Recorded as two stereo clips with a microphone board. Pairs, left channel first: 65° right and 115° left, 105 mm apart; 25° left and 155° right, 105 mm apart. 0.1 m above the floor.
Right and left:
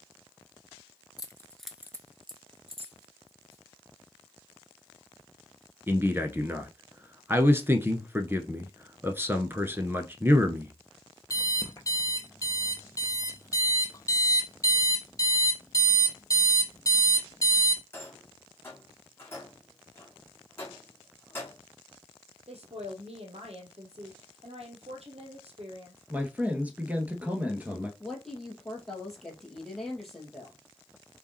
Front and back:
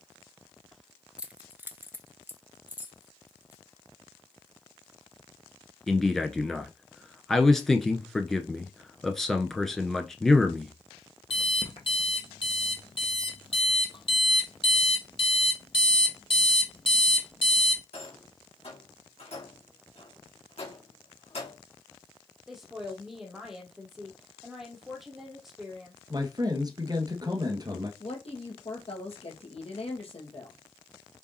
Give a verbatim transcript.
Indeed, I do not. I was thinking, forgive me, of some person much nearer me. They spoiled me in my infancy, and my unfortunate experience. My friends began to comment on my... What did you poor fellows get to eat at Andersonville?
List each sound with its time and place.
1.2 s keys jangling: 80° right, 1.1 m; by 3.6 s 125° left, 3 m
5.9 s a man speaking: 105° left, 1.1 m
11.3 s an alarm clock: 10° right, 1.2 m
17.9 s a rattle: straight ahead, 3 m
22.5 s a woman speaking: 115° left, 3 m
26.1 s a man speaking: straight behind, 1.4 m
28.0 s a woman speaking: 20° left, 3 m